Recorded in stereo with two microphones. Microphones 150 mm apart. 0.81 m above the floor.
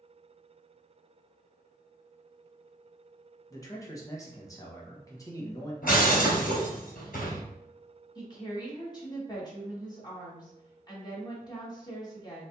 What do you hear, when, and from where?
3.5 s a man speaking: 20° left (ahead or behind), 0.8 m
5.8 s breaking glass: 70° left (ahead or behind), 1.9 m
8.2 s a woman speaking: 25° left (ahead or behind), 1.3 m